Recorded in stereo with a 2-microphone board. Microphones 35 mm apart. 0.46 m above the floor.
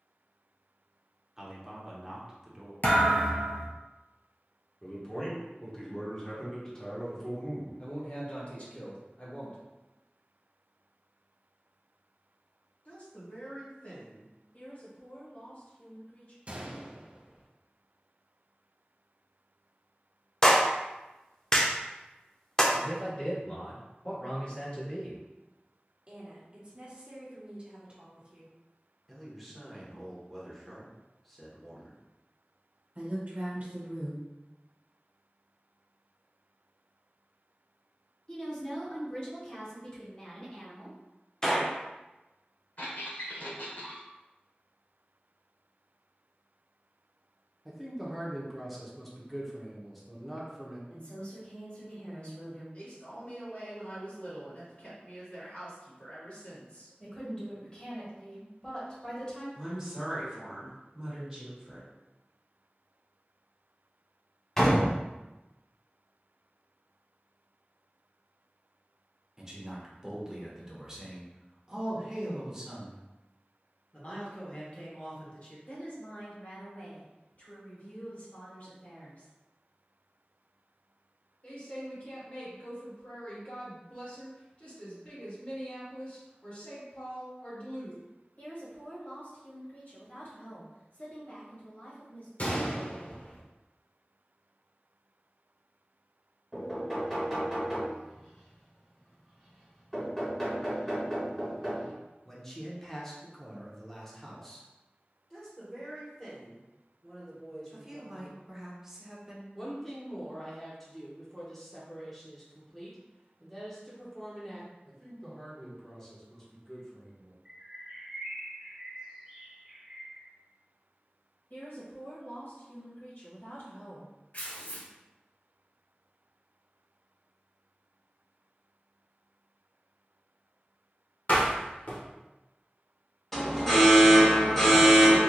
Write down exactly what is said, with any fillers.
Ali Baba knocked at the door. For the point, won't these murders happen at the time of the full moon? I won't have Dantes killed. I won't. That's the very thing. Here is a poor, lost human creature. If I did, Maud, what wrong is that to be? Anna, it's necessary for me to have a talk with you. Tell your sign, old weather shark, said Warner. I looked round the room. He knows no unbridgeable chasm between man and animal. I think the hardening process must be good for animals, though not for men. And so Sir Kay and Sir Gaheris wrote him. They stole me away when I was little and have kept me as their housekeeper ever since. They couldn't do it mechanically, but by the time... I'm sorry for him, muttered Jufred. And she knocked boldly at the door, saying, All hail, O sun! The mild Kohen came off of the chair. Then his mind ran away to a review of his father's affairs. They say we can't make Gopher Prairie, God bless her, just as big as Minneapolis, or Saint Paul, or Duluth. Here is a poor, lost human creature without a home, slipping back into a life of misery. When she had passed the corner of the last house. That's the very thing. One of the boys... A few might perhaps have been... One thing more I have to do before this separation is complete, and that is to perform an act... I think the hardening process must be good for anyone. Here is a poor, lost human creature without a home.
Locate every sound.
1.4 s a man speaking: 15° right (ahead or behind), 0.7 m
2.8 s a thud: 55° left (ahead or behind), 1.0 m
4.8 s a man speaking: 20° left (ahead or behind), 1.1 m
7.8 s a man speaking: 40° left (ahead or behind), 1.1 m
12.8 s a woman speaking: 50° left (ahead or behind), 1.8 m
14.5 s a woman speaking: 50° left (ahead or behind), 1.5 m
16.5 s a gunshot: 40° right (ahead or behind), 0.6 m
20.4 s a clap: 20° left (ahead or behind), 0.5 m
22.7 s a man speaking: 40° left (ahead or behind), 1.8 m
26.1 s a woman speaking: 30° right (ahead or behind), 1.0 m
29.1 s a man speaking: centre (ahead or behind), 1.0 m
33.0 s a woman speaking: 50° right (ahead or behind), 1.2 m
38.3 s a woman speaking: 25° left (ahead or behind), 0.9 m
41.4 s a gunshot: 20° left (ahead or behind), 0.6 m
42.8 s a squeak: 50° left (ahead or behind), 1.6 m
47.6 s a man speaking: 5° left (ahead or behind), 0.7 m
50.9 s a woman speaking: 40° left (ahead or behind), 1.7 m
52.7 s a man speaking: 45° left (ahead or behind), 1.9 m
57.0 s a woman speaking: 25° left (ahead or behind), 1.7 m
59.5 s a woman speaking: 10° right (ahead or behind), 1.6 m
64.6 s a door slam: 10° left (ahead or behind), 1.5 m
69.4 s a man speaking: 15° right (ahead or behind), 0.9 m
73.9 s a man speaking: 35° left (ahead or behind), 1.1 m
75.7 s a woman speaking: 50° left (ahead or behind), 1.8 m
81.4 s a woman speaking: 40° left (ahead or behind), 1.5 m
88.4 s a woman speaking: 65° left (ahead or behind), 1.9 m
92.4 s a gunshot: 45° left (ahead or behind), 0.7 m
96.5 s knocking: 15° left (ahead or behind), 1.6 m
102.2 s a man speaking: 10° left (ahead or behind), 0.7 m
105.3 s a woman speaking: 10° left (ahead or behind), 1.3 m
107.7 s a woman speaking: 15° right (ahead or behind), 0.8 m
109.5 s a woman speaking: 10° left (ahead or behind), 0.8 m
114.8 s a man speaking: 15° left (ahead or behind), 1.1 m
117.5 s a bird: 20° right (ahead or behind), 1.1 m
121.5 s a woman speaking: 65° left (ahead or behind), 1.8 m
124.3 s tearing paper: 50° left (ahead or behind), 0.8 m
131.3 s a door slam: 45° left (ahead or behind), 1.1 m
133.3 s an alarm: 10° left (ahead or behind), 1.3 m